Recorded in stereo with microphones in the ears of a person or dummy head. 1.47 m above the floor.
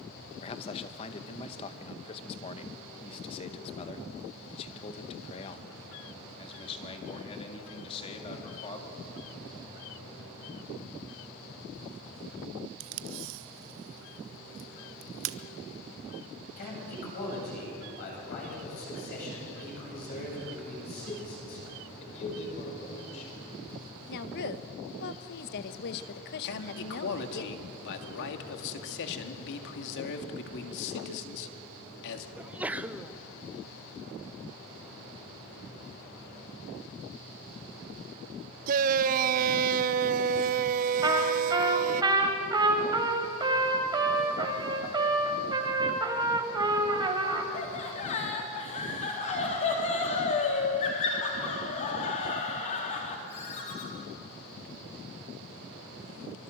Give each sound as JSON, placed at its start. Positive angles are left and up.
{"t": 0.4, "sound": "a man speaking", "side_deg": 35, "distance_m": 1.4}
{"t": 6.4, "sound": "a man speaking", "side_deg": 30, "distance_m": 3.5}
{"t": 12.8, "sound": "tape being pulled", "side_deg": -75, "distance_m": 0.9}
{"t": 16.6, "sound": "a man speaking", "side_deg": 45, "distance_m": 9.0}
{"t": 22.0, "sound": "a man speaking", "side_deg": 40, "distance_m": 5.0}
{"t": 24.1, "sound": "a woman speaking", "side_deg": 60, "distance_m": 1.3}
{"t": 26.4, "sound": "a man speaking", "side_deg": 70, "distance_m": 2.5}
{"t": 32.4, "sound": "a sneeze", "side_deg": -5, "distance_m": 0.7}
{"t": 38.7, "sound": "a shout", "side_deg": -50, "distance_m": 0.7}
{"t": 41.0, "sound": "a trumpet", "side_deg": -20, "distance_m": 2.0}
{"t": 47.5, "sound": "laughter", "side_deg": 35, "distance_m": 4.0}
{"t": 53.3, "sound": "a ringtone", "side_deg": 40, "distance_m": 5.5}